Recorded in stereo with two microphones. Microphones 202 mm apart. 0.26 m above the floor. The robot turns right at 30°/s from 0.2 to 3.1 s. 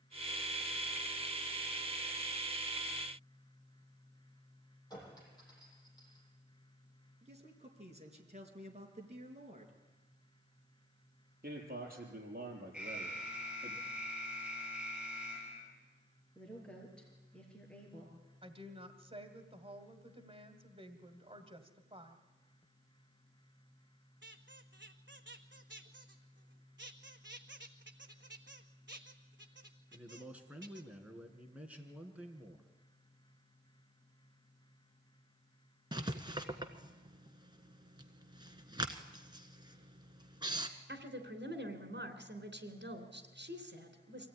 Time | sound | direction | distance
4.9 | a clink | 20° left (ahead or behind) | 7 m
7.2 | a man speaking | 35° right (ahead or behind) | 4 m
11.4 | a man speaking | 45° right (ahead or behind) | 6 m
12.7 | an alarm | 5° right (ahead or behind) | 5.5 m
16.4 | a woman speaking | 5° left (ahead or behind) | 5 m
18.4 | a woman speaking | 30° right (ahead or behind) | 1.5 m
24.2 | a squeak | 65° right (ahead or behind) | 1.3 m
29.9 | a man speaking | 5° right (ahead or behind) | 3 m
35.9 | writing | 20° right (ahead or behind) | 1.5 m
40.9 | a woman speaking | 60° right (ahead or behind) | 3 m